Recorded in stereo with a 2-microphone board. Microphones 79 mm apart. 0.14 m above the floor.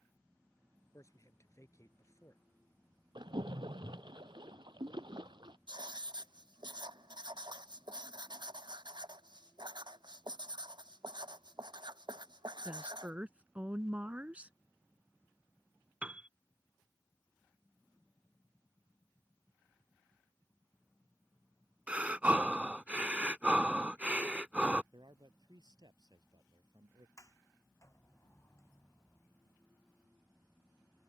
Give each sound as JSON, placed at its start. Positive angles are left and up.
{"t": 0.9, "sound": "a man speaking", "side_deg": 40}
{"t": 3.1, "sound": "a splash", "side_deg": -75}
{"t": 5.7, "sound": "writing", "side_deg": -70}
{"t": 12.7, "sound": "a woman speaking", "side_deg": -15}
{"t": 16.0, "sound": "a piano", "side_deg": -15}
{"t": 21.9, "sound": "breathing", "side_deg": -20}
{"t": 24.9, "sound": "a man speaking", "side_deg": -65}
{"t": 27.2, "sound": "a sliding door", "side_deg": 40}